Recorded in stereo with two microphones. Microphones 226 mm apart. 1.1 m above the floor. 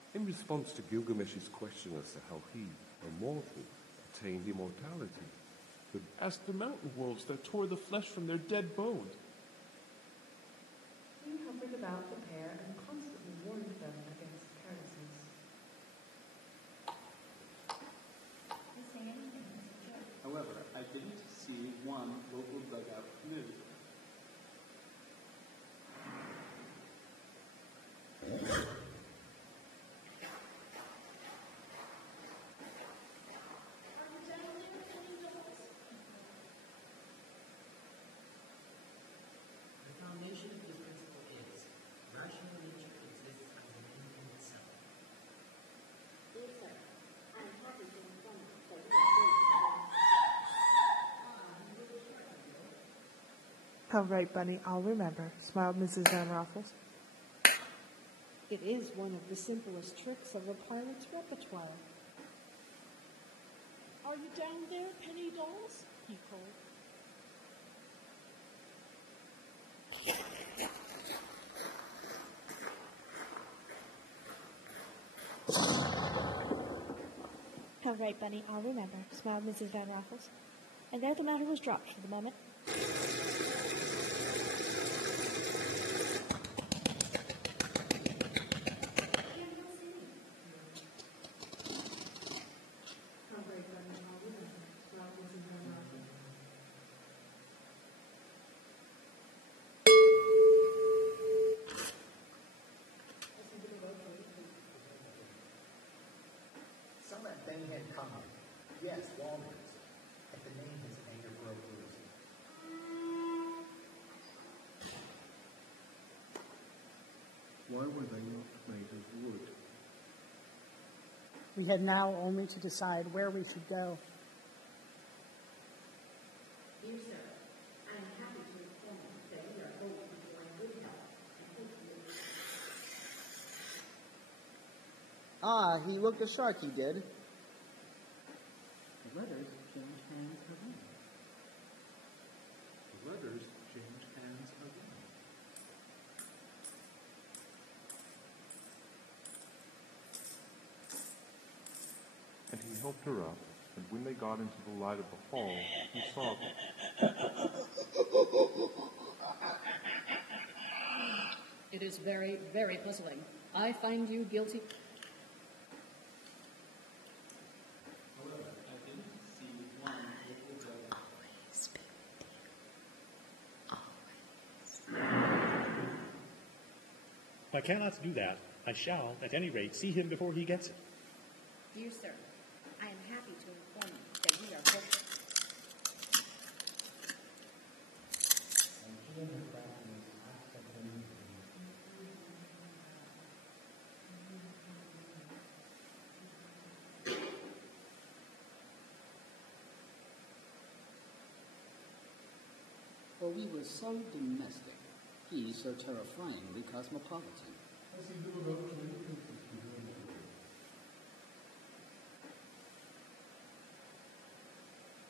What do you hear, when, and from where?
0.1 s a man speaking: 10° right (ahead or behind), 1.1 m
6.2 s a man speaking: 25° left (ahead or behind), 0.8 m
11.2 s a woman speaking: 10° left (ahead or behind), 4.5 m
16.9 s a running tap: 5° left (ahead or behind), 2.5 m
18.8 s a woman speaking: 40° left (ahead or behind), 6.5 m
20.2 s a man speaking: 15° right (ahead or behind), 3 m
25.8 s a whoosh: 10° right (ahead or behind), 9 m
28.2 s a zipper: 60° left (ahead or behind), 2 m
30.1 s footsteps: 40° right (ahead or behind), 9.5 m; by 35.0 s 35° right (ahead or behind), 14 m
34.0 s a woman speaking: 60° left (ahead or behind), 9 m
39.8 s a man speaking: 80° right, 5.5 m
46.3 s a woman speaking: 20° left (ahead or behind), 3.5 m
48.9 s a scream: 60° left (ahead or behind), 9.5 m
51.2 s a man speaking: 55° left (ahead or behind), 7.5 m
53.9 s a woman speaking: 10° right (ahead or behind), 0.6 m
56.0 s a clap: 40° left (ahead or behind), 0.7 m
58.5 s a woman speaking: 25° right (ahead or behind), 1.4 m
64.0 s a woman speaking: 30° right (ahead or behind), 0.9 m
69.9 s footsteps: 20° left (ahead or behind), 1.1 m; by 75.4 s 55° left (ahead or behind), 6 m
75.5 s an explosion: 20° left (ahead or behind), 0.7 m
77.8 s a woman speaking: 30° right (ahead or behind), 0.6 m
82.7 s boiling: 55° right (ahead or behind), 3 m
86.3 s a clap: 45° right (ahead or behind), 1.9 m
89.3 s a woman speaking: 55° right (ahead or behind), 5 m
90.8 s tape being pulled: 20° right (ahead or behind), 2 m
93.3 s a woman speaking: 55° left (ahead or behind), 3.5 m
95.6 s a guitar: 80° left, 8 m
99.9 s a chime: 40° right (ahead or behind), 0.5 m
101.7 s tearing paper: 85° right, 1.5 m
103.4 s a man speaking: 40° left (ahead or behind), 4.5 m
107.0 s a man speaking: 15° left (ahead or behind), 5.5 m
112.5 s a shout: 85° left, 7.5 m
114.8 s a gunshot: 65° right (ahead or behind), 9 m
116.3 s chopping: 40° left (ahead or behind), 3.5 m
117.7 s a man speaking: 75° right (ahead or behind), 2.0 m
121.6 s a man speaking: 15° left (ahead or behind), 0.6 m
126.8 s a woman speaking: 65° left (ahead or behind), 5 m
132.1 s tearing paper: 60° left (ahead or behind), 3 m
135.4 s a man speaking: 20° right (ahead or behind), 0.9 m
139.0 s a man speaking: 75° left (ahead or behind), 1.5 m
142.9 s a man speaking: 85° right, 2 m
145.6 s a dropped coin: 75° left (ahead or behind), 3.5 m
152.5 s a man speaking: centre (ahead or behind), 1.1 m
155.4 s laughter: 30° right (ahead or behind), 0.7 m
161.7 s a woman speaking: 40° right (ahead or behind), 1.7 m
164.7 s crushing: 75° right (ahead or behind), 3.5 m
168.2 s a man speaking: 25° left (ahead or behind), 10 m
169.9 s whispering: 60° left (ahead or behind), 1.4 m
174.9 s a whoosh: 75° left (ahead or behind), 6.5 m
177.5 s a man speaking: 40° left (ahead or behind), 0.9 m
181.7 s a woman speaking: 40° left (ahead or behind), 1.5 m
183.8 s a crack: 85° right, 1.0 m
188.8 s a man speaking: 20° right (ahead or behind), 5 m
191.5 s a woman speaking: 80° left, 7.5 m
197.1 s a thud: 80° left, 7.5 m
203.2 s a man speaking: 20° right (ahead or behind), 1.6 m
207.9 s a man speaking: 65° right (ahead or behind), 5.5 m